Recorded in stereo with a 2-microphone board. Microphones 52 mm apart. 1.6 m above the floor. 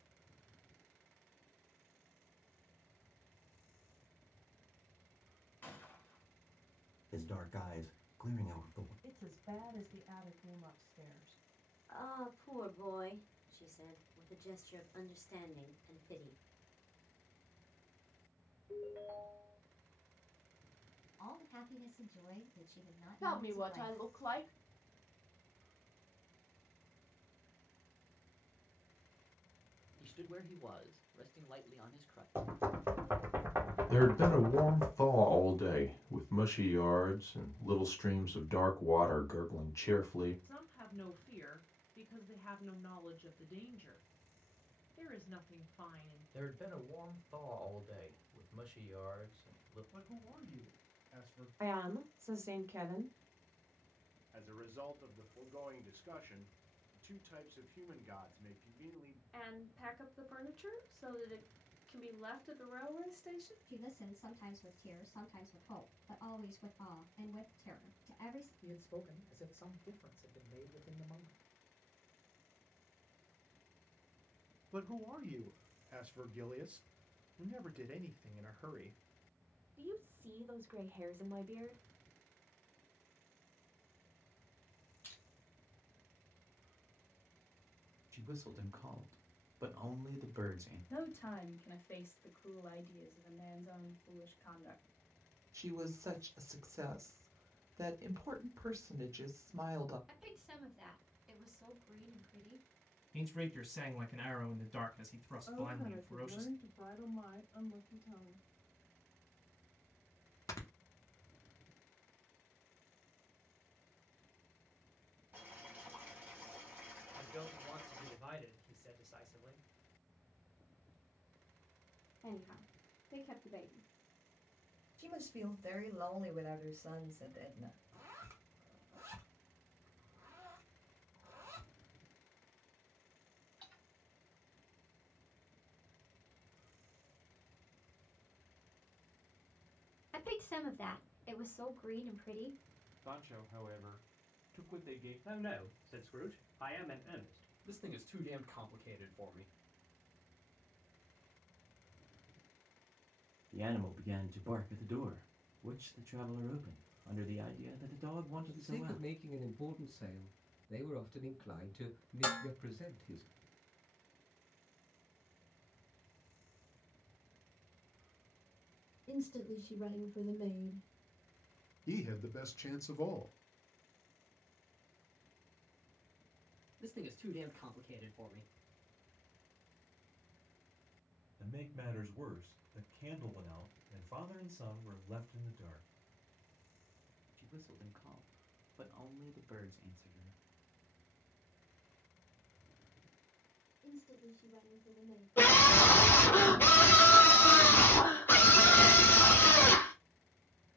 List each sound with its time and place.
5.6 s a gunshot: 35° left (ahead or behind), 0.7 m
7.1 s a man speaking: 70° left (ahead or behind), 0.7 m
9.0 s a woman speaking: 85° right, 1.0 m
11.9 s a woman speaking: 75° left (ahead or behind), 0.8 m
18.7 s a ringtone: 35° right (ahead or behind), 0.8 m
21.2 s a woman speaking: 70° left (ahead or behind), 1.2 m
23.2 s a woman speaking: 75° left (ahead or behind), 0.7 m
30.0 s a man speaking: 20° left (ahead or behind), 0.6 m
32.4 s knocking: 45° right (ahead or behind), 0.6 m
33.9 s a man speaking: 70° left (ahead or behind), 1.1 m
40.4 s a woman speaking: 35° left (ahead or behind), 0.5 m
46.3 s a man speaking: 15° right (ahead or behind), 0.9 m
49.9 s a man speaking: 15° right (ahead or behind), 0.8 m
51.6 s a woman speaking: 55° right (ahead or behind), 0.7 m
54.3 s a man speaking: 45° right (ahead or behind), 0.7 m
59.3 s a woman speaking: centre (ahead or behind), 0.8 m
63.7 s a woman speaking: 70° left (ahead or behind), 1.2 m
68.6 s a man speaking: 45° left (ahead or behind), 0.8 m
74.7 s a man speaking: 25° right (ahead or behind), 0.5 m
79.8 s a woman speaking: 40° right (ahead or behind), 0.5 m
85.0 s crushing: 40° left (ahead or behind), 1.8 m
88.1 s a man speaking: 65° right (ahead or behind), 0.8 m
90.9 s a woman speaking: 45° left (ahead or behind), 0.8 m
95.5 s a woman speaking: 70° right (ahead or behind), 0.7 m
100.1 s a woman speaking: 10° right (ahead or behind), 0.9 m
103.1 s a man speaking: 5° right (ahead or behind), 1.2 m
105.5 s a woman speaking: 50° left (ahead or behind), 1.0 m
110.5 s snoring: 80° left, 0.6 m
115.3 s boiling: 30° right (ahead or behind), 1.2 m
117.2 s a man speaking: 5° right (ahead or behind), 1.0 m
122.2 s a woman speaking: 60° left (ahead or behind), 0.7 m
125.0 s a woman speaking: 60° right (ahead or behind), 0.7 m
127.9 s a zipper: 55° right (ahead or behind), 0.6 m
133.6 s a splash: 10° left (ahead or behind), 1.2 m
140.1 s a woman speaking: 40° left (ahead or behind), 0.6 m
143.1 s a man speaking: 65° right (ahead or behind), 0.6 m
145.2 s a man speaking: 30° left (ahead or behind), 0.7 m
147.7 s a man speaking: 55° right (ahead or behind), 0.7 m
153.5 s a man speaking: 70° right (ahead or behind), 0.5 m
158.5 s a man speaking: 10° left (ahead or behind), 1.1 m
162.2 s dishes clattering: 20° left (ahead or behind), 1.0 m
169.1 s a woman speaking: 50° left (ahead or behind), 0.8 m
171.9 s a man speaking: 70° left (ahead or behind), 0.5 m
176.8 s a man speaking: 40° right (ahead or behind), 0.9 m
181.4 s a man speaking: 75° right (ahead or behind), 0.8 m
187.4 s a man speaking: 45° right (ahead or behind), 0.5 m
193.8 s a woman speaking: 75° left (ahead or behind), 0.8 m
195.4 s a scream: 40° left (ahead or behind), 0.7 m